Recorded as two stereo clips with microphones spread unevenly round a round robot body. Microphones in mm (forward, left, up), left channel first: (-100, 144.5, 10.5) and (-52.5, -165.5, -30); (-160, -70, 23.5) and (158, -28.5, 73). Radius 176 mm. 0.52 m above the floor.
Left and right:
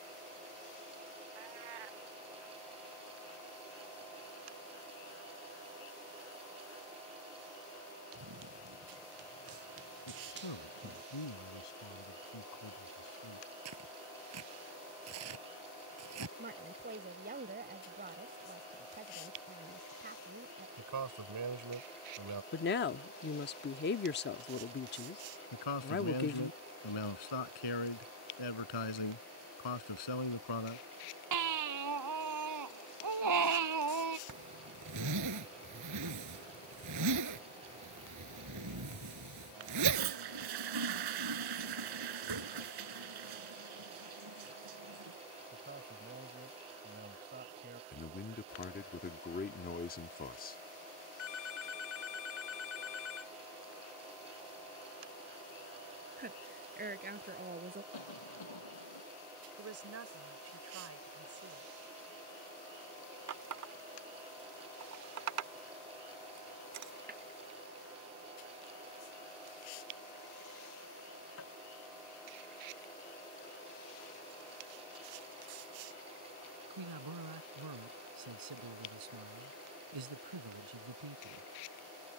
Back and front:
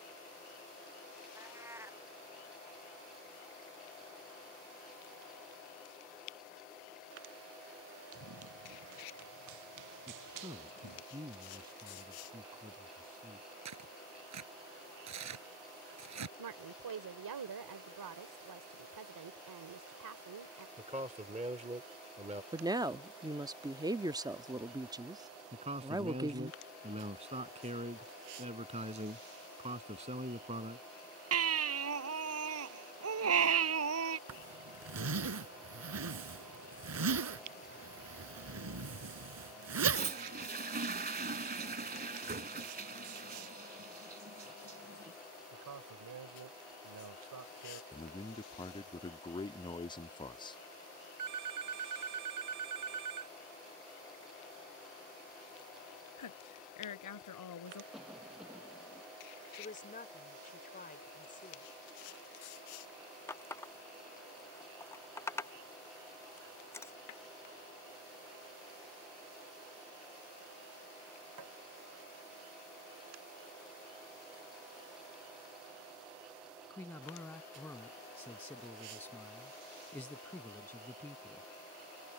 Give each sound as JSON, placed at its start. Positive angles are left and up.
{"t": 1.4, "sound": "a cat meowing", "azimuth_deg": -75}
{"t": 8.1, "sound": "running footsteps", "azimuth_deg": -40}
{"t": 10.1, "sound": "a man speaking", "azimuth_deg": 85}
{"t": 13.7, "sound": "tearing paper", "azimuth_deg": -30}
{"t": 16.4, "sound": "a woman speaking", "azimuth_deg": -20}
{"t": 20.8, "sound": "a man speaking", "azimuth_deg": -65}
{"t": 22.5, "sound": "a woman speaking", "azimuth_deg": 90}
{"t": 25.5, "sound": "a man speaking", "azimuth_deg": 80}
{"t": 31.3, "sound": "a baby crying", "azimuth_deg": -35}
{"t": 34.3, "sound": "a zipper", "azimuth_deg": -35}
{"t": 39.9, "sound": "a toilet flushing", "azimuth_deg": -55}
{"t": 45.5, "sound": "a man speaking", "azimuth_deg": -20}
{"t": 47.9, "sound": "a man speaking", "azimuth_deg": 145}
{"t": 51.2, "sound": "a phone ringing", "azimuth_deg": 50}
{"t": 56.2, "sound": "a woman speaking", "azimuth_deg": -145}
{"t": 57.9, "sound": "a cough", "azimuth_deg": 95}
{"t": 59.6, "sound": "a woman speaking", "azimuth_deg": -115}
{"t": 63.3, "sound": "a running tap", "azimuth_deg": -95}
{"t": 67.1, "sound": "a snare drum", "azimuth_deg": -145}
{"t": 71.4, "sound": "tapping", "azimuth_deg": 45}
{"t": 76.7, "sound": "a man speaking", "azimuth_deg": -90}